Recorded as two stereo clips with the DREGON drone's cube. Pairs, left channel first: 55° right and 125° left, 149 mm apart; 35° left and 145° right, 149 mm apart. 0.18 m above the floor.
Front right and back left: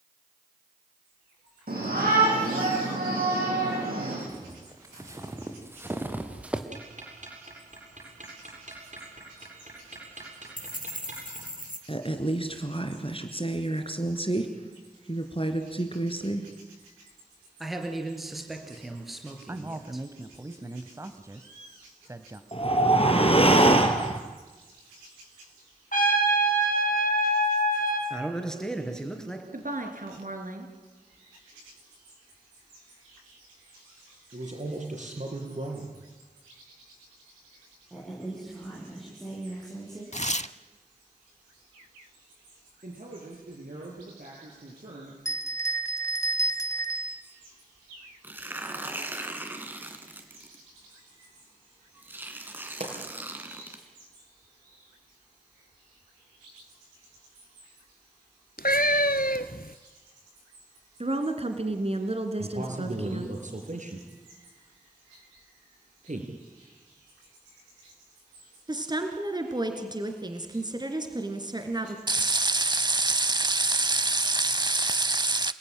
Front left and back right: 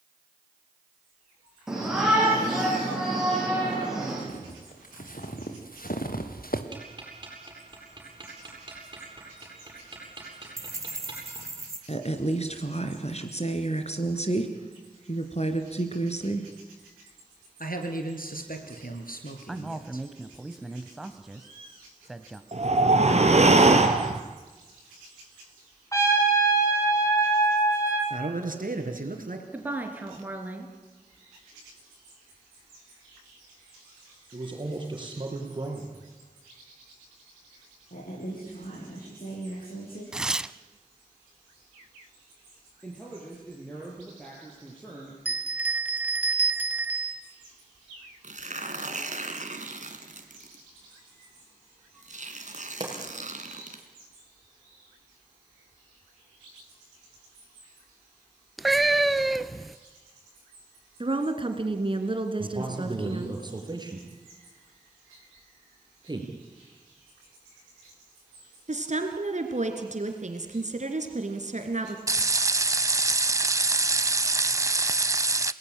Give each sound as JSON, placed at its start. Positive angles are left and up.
{"t": 1.7, "sound": "a shout", "azimuth_deg": 125, "distance_m": 10.0}
{"t": 4.3, "sound": "footsteps", "azimuth_deg": 60, "distance_m": 5.0}
{"t": 6.7, "sound": "ticking", "azimuth_deg": 155, "distance_m": 7.5}
{"t": 10.6, "sound": "keys jangling", "azimuth_deg": -75, "distance_m": 3.0}
{"t": 11.9, "sound": "a woman speaking", "azimuth_deg": -5, "distance_m": 3.0}
{"t": 17.6, "sound": "a man speaking", "azimuth_deg": 35, "distance_m": 4.0}
{"t": 19.5, "sound": "a man speaking", "azimuth_deg": 130, "distance_m": 1.2}
{"t": 22.5, "sound": "a whoosh", "azimuth_deg": -105, "distance_m": 2.0}
{"t": 25.9, "sound": "a trumpet", "azimuth_deg": -35, "distance_m": 4.5}
{"t": 28.1, "sound": "a man speaking", "azimuth_deg": -140, "distance_m": 3.5}
{"t": 29.5, "sound": "a woman speaking", "azimuth_deg": 135, "distance_m": 4.0}
{"t": 34.3, "sound": "a man speaking", "azimuth_deg": 155, "distance_m": 6.0}
{"t": 37.9, "sound": "a woman speaking", "azimuth_deg": 35, "distance_m": 9.5}
{"t": 40.1, "sound": "tearing paper", "azimuth_deg": -60, "distance_m": 0.7}
{"t": 42.8, "sound": "a man speaking", "azimuth_deg": 115, "distance_m": 5.0}
{"t": 45.2, "sound": "a bell", "azimuth_deg": -85, "distance_m": 1.6}
{"t": 48.2, "sound": "tearing paper", "azimuth_deg": -160, "distance_m": 2.5}
{"t": 52.8, "sound": "a pop", "azimuth_deg": 160, "distance_m": 5.5}
{"t": 58.6, "sound": "a cat meowing", "azimuth_deg": -55, "distance_m": 0.9}
{"t": 61.0, "sound": "a woman speaking", "azimuth_deg": 165, "distance_m": 2.5}
{"t": 62.4, "sound": "a man speaking", "azimuth_deg": 155, "distance_m": 4.5}
{"t": 68.7, "sound": "a woman speaking", "azimuth_deg": -175, "distance_m": 2.5}
{"t": 72.1, "sound": "frying", "azimuth_deg": 160, "distance_m": 0.7}